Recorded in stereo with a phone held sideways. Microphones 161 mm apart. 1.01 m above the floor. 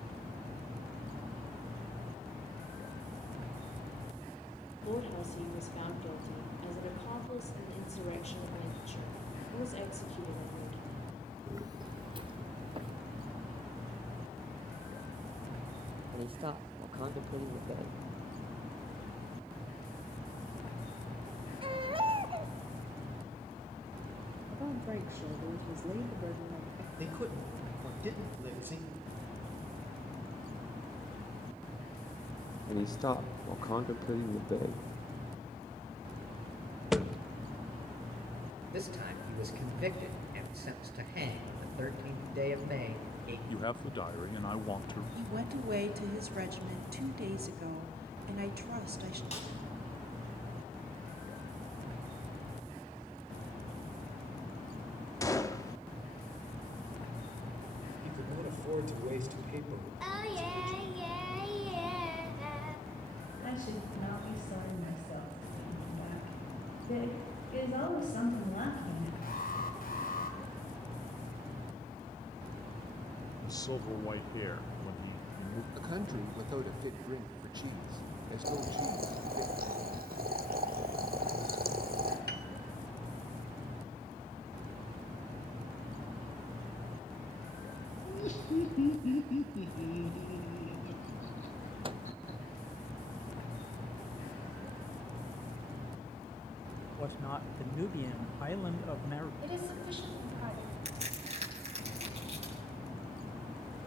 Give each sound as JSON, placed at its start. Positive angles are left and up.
{"t": 4.8, "sound": "a woman speaking", "side_deg": 45, "distance_m": 3.5}
{"t": 11.5, "sound": "footsteps", "side_deg": -20, "distance_m": 1.0}
{"t": 16.1, "sound": "a man speaking", "side_deg": -35, "distance_m": 0.9}
{"t": 21.6, "sound": "a baby crying", "side_deg": -30, "distance_m": 1.0}
{"t": 24.5, "sound": "a woman speaking", "side_deg": -15, "distance_m": 1.7}
{"t": 27.0, "sound": "a man speaking", "side_deg": -15, "distance_m": 4.0}
{"t": 32.7, "sound": "a man speaking", "side_deg": 25, "distance_m": 1.1}
{"t": 36.9, "sound": "a thud", "side_deg": 0, "distance_m": 1.0}
{"t": 38.7, "sound": "a man speaking", "side_deg": -75, "distance_m": 4.0}
{"t": 43.5, "sound": "a man speaking", "side_deg": 30, "distance_m": 0.5}
{"t": 45.1, "sound": "a woman speaking", "side_deg": -75, "distance_m": 3.0}
{"t": 49.3, "sound": "a snare drum", "side_deg": 40, "distance_m": 7.5}
{"t": 55.2, "sound": "a gunshot", "side_deg": 20, "distance_m": 1.1}
{"t": 58.0, "sound": "a man speaking", "side_deg": -50, "distance_m": 3.5}
{"t": 60.0, "sound": "singing", "side_deg": -5, "distance_m": 4.0}
{"t": 63.4, "sound": "a woman speaking", "side_deg": 55, "distance_m": 4.5}
{"t": 69.2, "sound": "an alarm", "side_deg": 65, "distance_m": 3.5}
{"t": 73.4, "sound": "a man speaking", "side_deg": 25, "distance_m": 0.8}
{"t": 75.7, "sound": "a man speaking", "side_deg": -25, "distance_m": 1.4}
{"t": 78.4, "sound": "boiling", "side_deg": -70, "distance_m": 1.9}
{"t": 82.3, "sound": "a piano", "side_deg": -80, "distance_m": 1.7}
{"t": 88.0, "sound": "laughter", "side_deg": 50, "distance_m": 1.7}
{"t": 91.8, "sound": "a microwave", "side_deg": -35, "distance_m": 0.5}
{"t": 97.0, "sound": "a man speaking", "side_deg": 15, "distance_m": 0.9}
{"t": 99.4, "sound": "a woman speaking", "side_deg": -30, "distance_m": 7.0}
{"t": 100.8, "sound": "a crack", "side_deg": -40, "distance_m": 6.5}